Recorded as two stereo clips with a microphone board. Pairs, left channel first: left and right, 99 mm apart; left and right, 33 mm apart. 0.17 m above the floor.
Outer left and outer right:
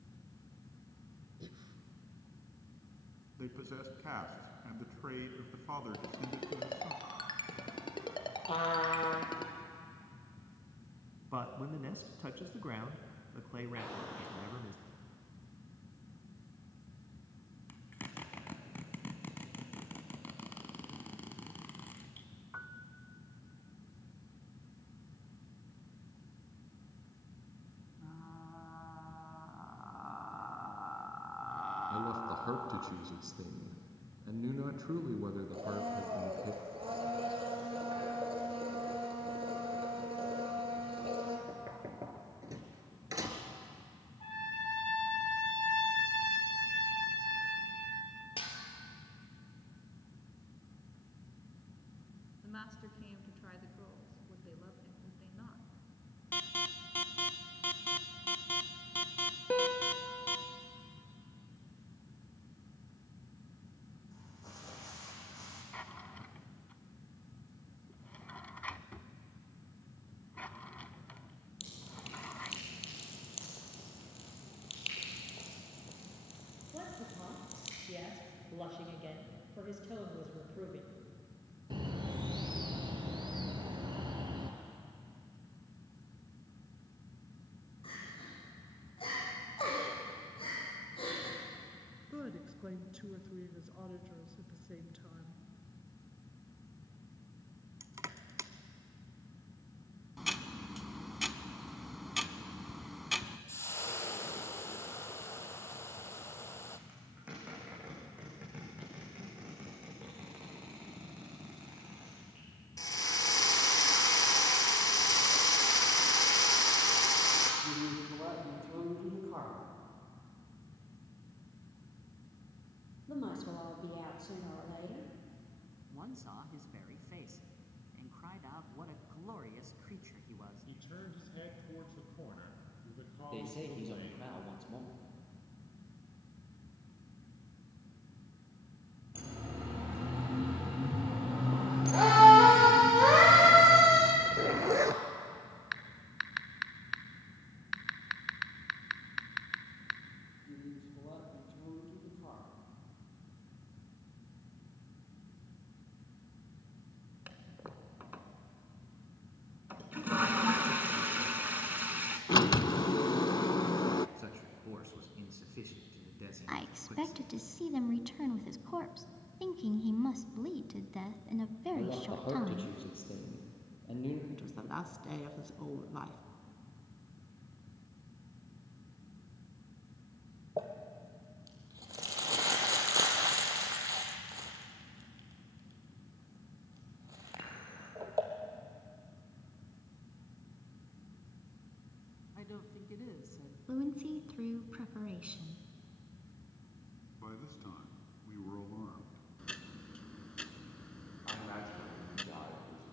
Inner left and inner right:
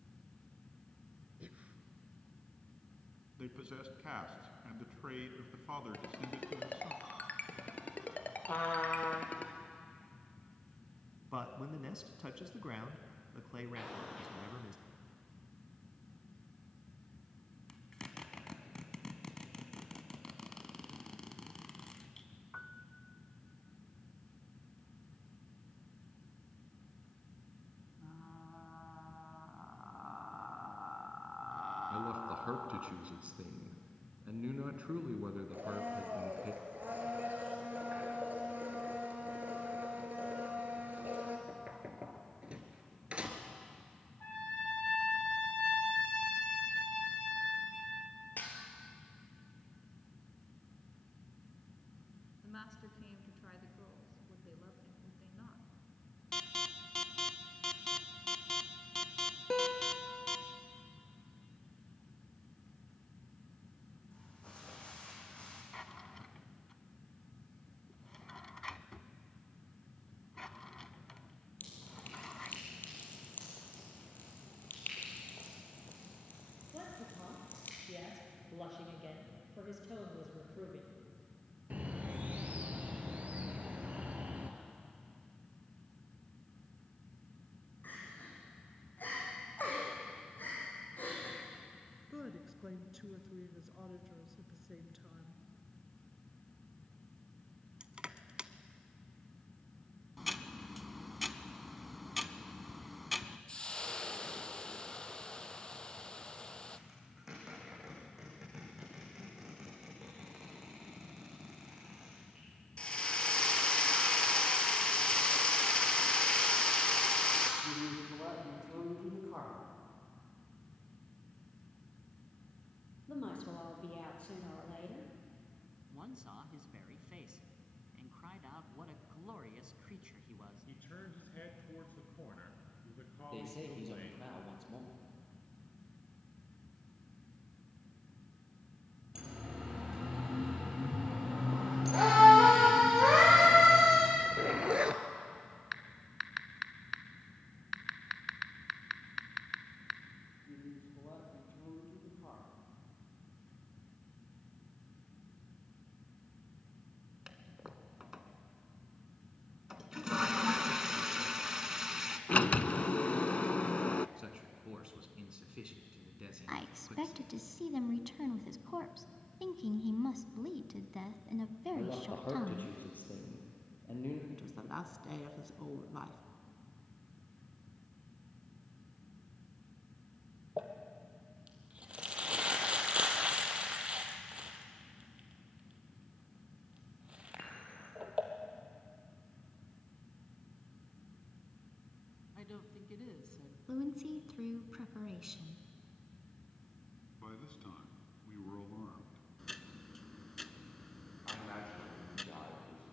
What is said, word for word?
They possessed caste, and the trade of the father descended to the son. But when the nest touches the ground, the clay rampart never misses. I left the harp to choose its theme, and knew not truly whether the harp had been picked. The master came to try the girls. Would they love him? Would they not? What, Papa? She asked, blushing again, for his tone was reproving. Good, exclaimed two or three of his auditors at the same time. The mice will all be out sooner or later. One saw his very face, and cried out what a glorious creature he was. He turned his head towards the corner, with a call. They say he's on the prowl once more. I expected to see them return with his corpse, thinking he must bleed to death in a very short time. It was the last day of his old life. I don't think it is, said Fluency through preparation. By this time, we were alarmed. I imagined he died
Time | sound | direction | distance
1.4 | breathing | 45° right (ahead or behind) | 1.3 m
3.4 | a man speaking | 30° right (ahead or behind) | 1.7 m
5.9 | a ringtone | 55° left (ahead or behind) | 1.8 m
8.5 | a trumpet | 65° left (ahead or behind) | 2 m
11.3 | a man speaking | 25° right (ahead or behind) | 1.1 m
13.8 | an explosion | 20° left (ahead or behind) | 7 m
17.7 | a zipper | 20° left (ahead or behind) | 1.5 m
22.5 | a piano | 20° right (ahead or behind) | 0.9 m
28.0 | frying | 10° left (ahead or behind) | 1.8 m
31.9 | a man speaking | 45° right (ahead or behind) | 2 m
35.5 | a blender | 65° right (ahead or behind) | 3 m
41.5 | knocking | 35° right (ahead or behind) | 2.5 m
44.2 | a trumpet | 65° left (ahead or behind) | 10 m
48.4 | dishes clattering | 65° left (ahead or behind) | 3 m
52.4 | a woman speaking | 5° left (ahead or behind) | 2 m
56.3 | an alarm | 20° left (ahead or behind) | 1.3 m
59.5 | a guitar | 20° left (ahead or behind) | 1.6 m
64.1 | crumpling | 35° left (ahead or behind) | 6.5 m
65.7 | a drawer | 15° left (ahead or behind) | 0.7 m
71.6 | dripping | 75° left (ahead or behind) | 4.5 m
76.7 | a woman speaking | 5° right (ahead or behind) | 4.5 m
81.7 | a bird | 50° right (ahead or behind) | 3 m
87.8 | crying | 65° left (ahead or behind) | 6.5 m
92.1 | a woman speaking | 10° right (ahead or behind) | 1.8 m
97.8 | crushing | 30° right (ahead or behind) | 0.8 m
100.2 | ticking | centre (ahead or behind) | 0.8 m
103.5 | frying | 30° left (ahead or behind) | 1.2 m
106.9 | a zipper | 10° right (ahead or behind) | 9 m
112.8 | a drill | 35° left (ahead or behind) | 3 m
117.6 | a man speaking | 25° right (ahead or behind) | 8.5 m
123.1 | a woman speaking | 40° left (ahead or behind) | 4.5 m
125.9 | a man speaking | 30° right (ahead or behind) | 1.2 m
130.7 | a man speaking | 55° left (ahead or behind) | 3 m
133.3 | a man speaking | 5° left (ahead or behind) | 4.5 m
139.2 | a siren | 20° right (ahead or behind) | 7 m
144.2 | a zipper | 30° right (ahead or behind) | 1.4 m
145.7 | typing on a keyboard | centre (ahead or behind) | 1.0 m
150.4 | a man speaking | 70° left (ahead or behind) | 5.5 m
157.3 | a toilet flushing | 20° right (ahead or behind) | 1.6 m
162.3 | a sliding door | 45° left (ahead or behind) | 0.5 m
164.2 | a man speaking | 30° right (ahead or behind) | 2 m
166.5 | a woman speaking | 5° right (ahead or behind) | 1.0 m
171.8 | a man speaking | 70° left (ahead or behind) | 3.5 m
174.3 | a woman speaking | 5° left (ahead or behind) | 1.3 m
180.6 | crumpling | 35° right (ahead or behind) | 2.5 m
187.4 | dishes clattering | 50° left (ahead or behind) | 3.5 m
192.3 | a woman speaking | 30° left (ahead or behind) | 1.1 m
193.7 | a woman speaking | 10° right (ahead or behind) | 1.5 m
197.2 | a man speaking | 30° left (ahead or behind) | 1.9 m
199.4 | ticking | 10° left (ahead or behind) | 0.8 m
201.2 | a man speaking | 40° left (ahead or behind) | 9.5 m